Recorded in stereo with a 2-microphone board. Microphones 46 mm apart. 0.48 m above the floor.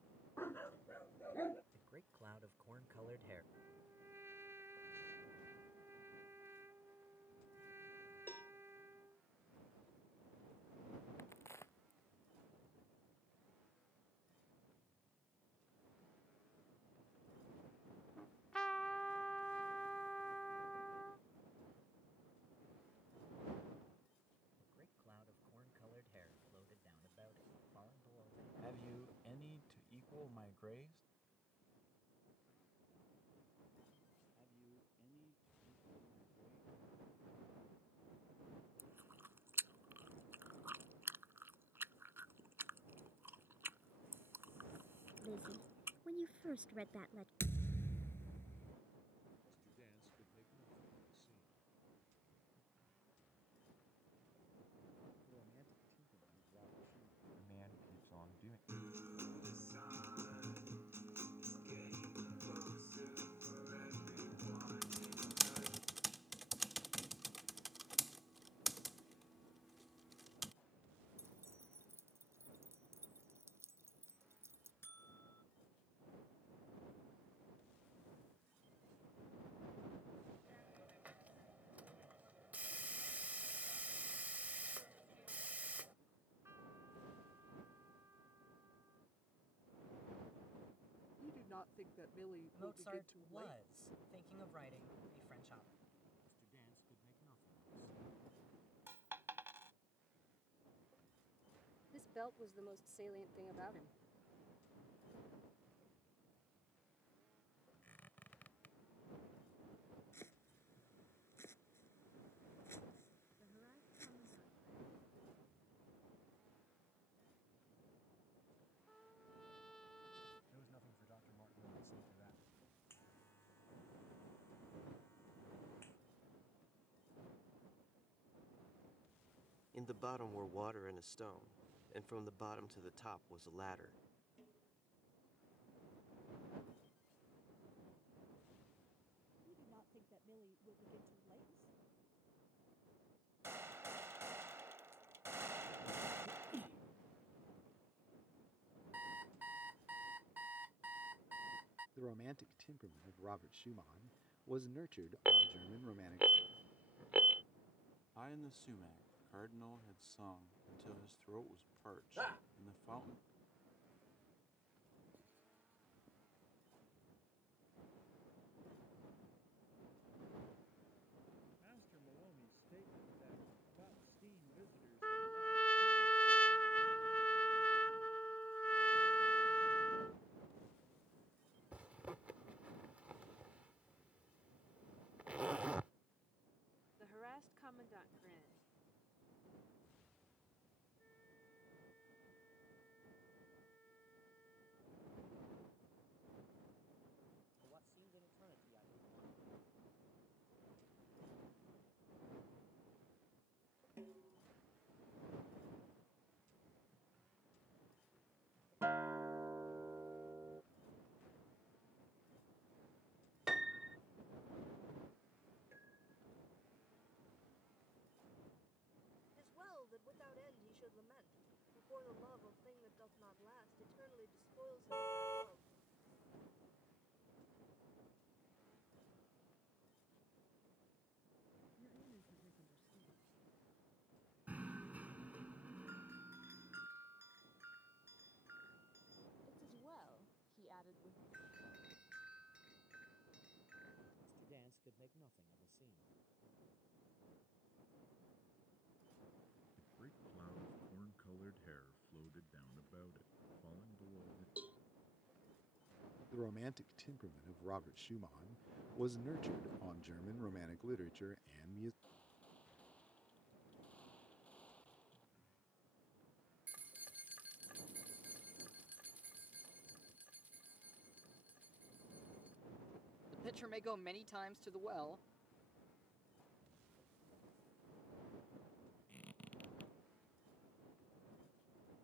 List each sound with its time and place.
0.4 s a dog barking: 60° left (ahead or behind); by 1.6 s 45° left (ahead or behind)
1.7 s a man speaking: 60° right (ahead or behind)
3.5 s a trumpet: 65° right (ahead or behind)
8.3 s a cowbell: 60° left (ahead or behind)
11.2 s a crack: 80° left
18.2 s a trumpet: 20° left (ahead or behind)
24.6 s a man speaking: 50° right (ahead or behind)
28.6 s a man speaking: 10° left (ahead or behind)
34.4 s a man speaking: 20° right (ahead or behind)
38.8 s chewing: 60° right (ahead or behind)
45.2 s a woman speaking: 25° right (ahead or behind)
47.4 s a thud: 60° left (ahead or behind)
49.5 s a man speaking: 5° left (ahead or behind)
55.3 s a man speaking: 70° right (ahead or behind)
57.4 s a man speaking: 55° left (ahead or behind)
58.7 s a guitar: 65° right (ahead or behind)
64.8 s typing on a keyboard: centre (ahead or behind)
71.2 s keys jangling: 70° right (ahead or behind)
74.8 s a buzzer: 60° left (ahead or behind)
80.5 s a hiss: 35° right (ahead or behind)
86.1 s a trumpet: 70° right (ahead or behind)
91.2 s a woman speaking: 40° left (ahead or behind)
92.5 s a man speaking: 10° left (ahead or behind)
96.2 s a man speaking: 50° left (ahead or behind)
98.9 s a dropped coin: 60° right (ahead or behind)
101.9 s a woman speaking: 10° right (ahead or behind)
107.8 s a squeak: 40° left (ahead or behind)
110.1 s chopping: 65° left (ahead or behind)
113.4 s a woman speaking: 35° right (ahead or behind)
118.9 s a trumpet: 10° left (ahead or behind)
120.5 s a man speaking: 70° left (ahead or behind)
122.9 s a buzzer: 65° left (ahead or behind)
129.7 s a man speaking: 10° left (ahead or behind)
134.4 s a snare drum: 5° right (ahead or behind)
139.4 s a woman speaking: 65° right (ahead or behind)
143.4 s a gunshot: 70° right (ahead or behind)
146.2 s a sneeze: 45° right (ahead or behind)
148.9 s an alarm clock: 45° right (ahead or behind)
152.0 s a man speaking: 25° right (ahead or behind)
155.2 s an alarm: 35° right (ahead or behind)
158.2 s a man speaking: 10° left (ahead or behind)
162.2 s a shout: 55° right (ahead or behind)
165.1 s writing: 45° right (ahead or behind)
171.6 s a man speaking: 50° right (ahead or behind)
175.0 s a trumpet: 30° left (ahead or behind)
181.7 s a zipper: 30° right (ahead or behind)
187.0 s a woman speaking: 20° right (ahead or behind)
191.0 s a flute: 25° left (ahead or behind)
197.6 s a man speaking: 80° right
204.0 s a snare drum: 70° right (ahead or behind)
208.8 s a guitar: 60° right (ahead or behind)
213.5 s a piano: 15° right (ahead or behind)
215.7 s a piano: 65° right (ahead or behind)
219.4 s a woman speaking: 20° right (ahead or behind)
224.9 s a car horn: 75° left (ahead or behind)
231.8 s a woman speaking: 25° left (ahead or behind)
234.5 s knocking: 35° right (ahead or behind)
235.9 s a doorbell: 70° right (ahead or behind)
239.4 s a woman speaking: 10° left (ahead or behind)
241.3 s a doorbell: 25° right (ahead or behind)
244.2 s a man speaking: 85° right
249.8 s a man speaking: 40° left (ahead or behind)
254.6 s a cowbell: 35° right (ahead or behind)
256.3 s a man speaking: centre (ahead or behind)
262.0 s a gunshot: 30° left (ahead or behind)
266.7 s keys jangling: 35° right (ahead or behind)
273.3 s a man speaking: 10° right (ahead or behind)
279.1 s a squeak: 35° left (ahead or behind)